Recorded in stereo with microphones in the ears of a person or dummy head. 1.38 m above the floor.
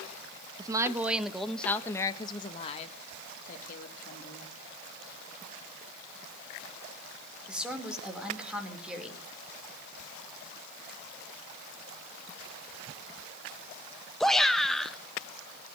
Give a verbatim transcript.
If my boy in the golden South Americas was alive, said Caleb trembling. The storm was of uncommon fury.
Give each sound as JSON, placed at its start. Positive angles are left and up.
{"t": 0.6, "sound": "a woman speaking", "side_deg": -25, "distance_m": 1.4}
{"t": 7.5, "sound": "a woman speaking", "side_deg": -10, "distance_m": 5.0}
{"t": 14.2, "sound": "a shout", "side_deg": 0, "distance_m": 0.8}